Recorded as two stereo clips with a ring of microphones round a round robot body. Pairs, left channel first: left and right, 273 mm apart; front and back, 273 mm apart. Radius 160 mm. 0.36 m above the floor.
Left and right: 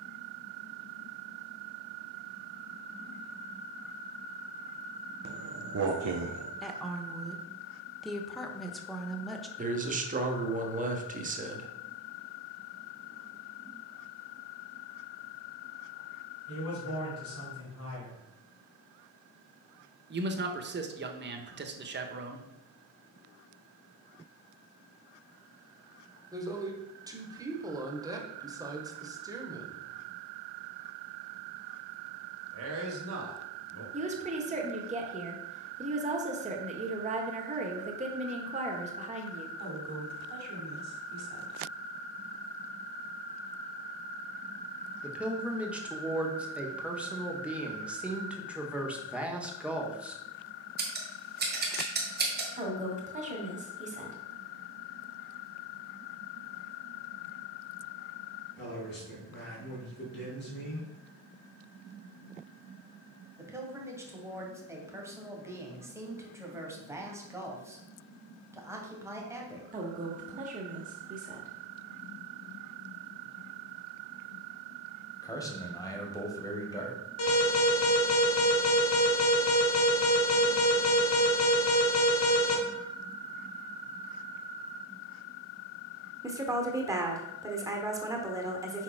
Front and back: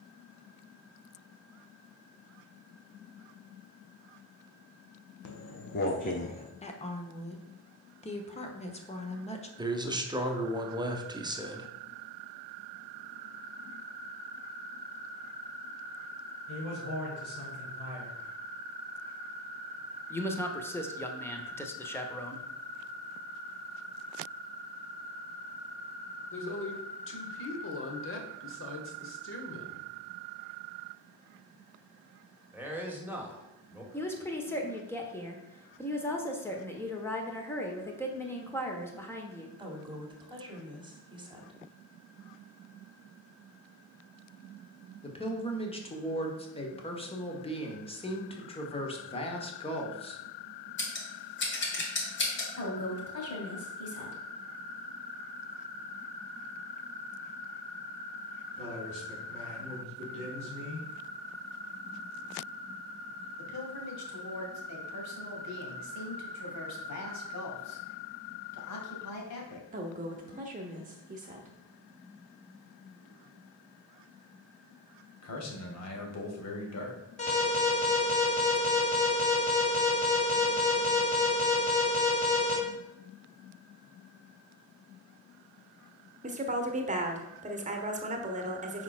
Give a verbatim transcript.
Walking at Arnwood, the apartments were on a much... There is a stronger one left, he said. He was born to something higher. You must not persist, young man, protested the chaperone. There's only two people on deck besides the steerman. There is not. Nope. He was pretty certain you'd get here, but he was also certain that you'd arrive in a hurry with a good many inquirers behind you. I will go with pleasure, miss, he said. The pilgrimage towards a personal being seemed to traverse vast gulfs. I will go with pleasure, miss, he said. I respect man when he condemns me. The pilgrimage towards a personal being seemed to traverse vast gulfs, to occupy epic. I will go with pleasure, miss, he said. Carson and I are both very dark. Mister Balderby bowed, but his eyebrows went up a little as if he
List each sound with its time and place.
5.2 s footsteps: 35° right, 1.2 m; by 6.5 s 70° right, 1.4 m
6.6 s a woman speaking: straight ahead, 1.1 m
9.6 s a man speaking: 120° right, 1.1 m
16.5 s a man speaking: 55° left, 4 m
20.1 s a man speaking: 75° right, 1.2 m
26.3 s a woman speaking: 15° right, 1.7 m
32.5 s a man speaking: 100° right, 2 m
33.9 s a woman speaking: 70° right, 1.4 m
39.6 s a woman speaking: 110° right, 2 m
45.0 s a woman speaking: 15° right, 1.4 m
50.8 s scissors: 40° right, 1.9 m
52.6 s a woman speaking: 25° right, 2.5 m
58.6 s a man speaking: 40° left, 4.5 m
63.4 s a woman speaking: 10° right, 2 m
69.7 s a woman speaking: 135° right, 1.0 m
75.2 s a man speaking: 15° left, 1.9 m
77.2 s an alarm: 65° left, 2 m
86.2 s a woman speaking: 155° right, 1.3 m